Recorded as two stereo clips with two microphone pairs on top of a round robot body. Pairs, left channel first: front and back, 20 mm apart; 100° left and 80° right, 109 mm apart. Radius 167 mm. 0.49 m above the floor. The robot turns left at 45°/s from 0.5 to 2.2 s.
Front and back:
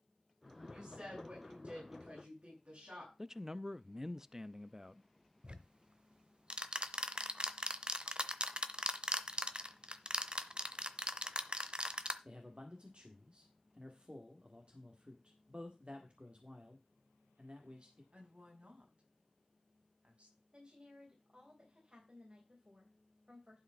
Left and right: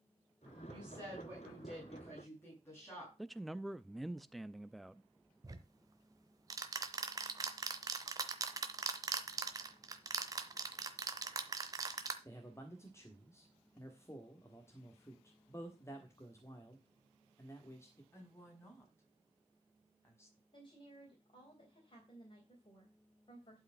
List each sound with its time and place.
0.7 s a woman speaking: 120° right, 5.5 m; by 3.1 s 170° left, 5.5 m
3.2 s a man speaking: 175° right, 0.6 m
5.4 s ticking: 140° right, 0.8 m
12.2 s a man speaking: 160° left, 1.9 m
18.1 s a woman speaking: 170° left, 4.5 m
20.5 s a woman speaking: 145° left, 4 m